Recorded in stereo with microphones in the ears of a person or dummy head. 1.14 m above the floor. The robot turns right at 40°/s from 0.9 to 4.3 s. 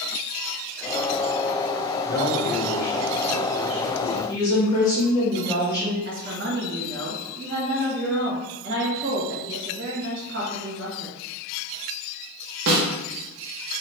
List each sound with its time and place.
2.0 s a man speaking: 125° left, 1.7 m; by 4.2 s 150° right, 1.7 m
4.3 s a woman speaking: 15° left (ahead or behind), 0.6 m
6.0 s a woman speaking: 65° right (ahead or behind), 1.3 m
12.7 s a snare drum: 60° right (ahead or behind), 0.5 m